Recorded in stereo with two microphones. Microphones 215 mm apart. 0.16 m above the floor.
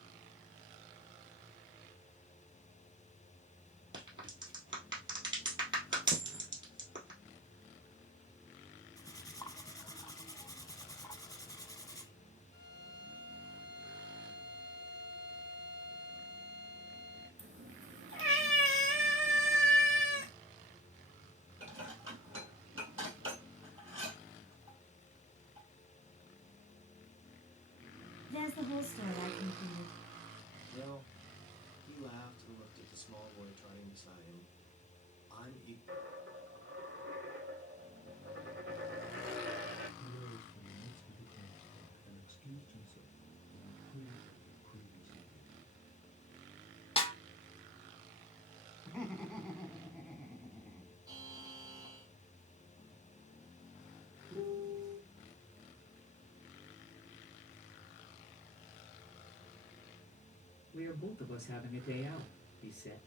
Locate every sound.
3.9 s a crack: 60° right (ahead or behind), 1.5 m
6.1 s a dropped coin: 70° right (ahead or behind), 1.1 m
9.0 s cutlery clinking: 15° left (ahead or behind), 0.6 m
12.5 s a violin: 55° left (ahead or behind), 1.6 m
17.4 s a cat meowing: 70° right (ahead or behind), 1.2 m
21.6 s dishes clattering: 70° right (ahead or behind), 3 m
28.3 s a woman speaking: 30° left (ahead or behind), 1.2 m
30.7 s a man speaking: 20° left (ahead or behind), 1.3 m
35.9 s a dropped coin: 65° right (ahead or behind), 1.7 m
40.0 s a man speaking: 40° left (ahead or behind), 1.5 m
47.0 s a snare drum: 25° left (ahead or behind), 0.7 m
48.9 s laughter: 5° left (ahead or behind), 1.2 m
51.1 s a buzzer: 15° right (ahead or behind), 1.4 m
54.3 s a piano: 20° right (ahead or behind), 0.9 m
60.7 s a man speaking: 50° left (ahead or behind), 2.5 m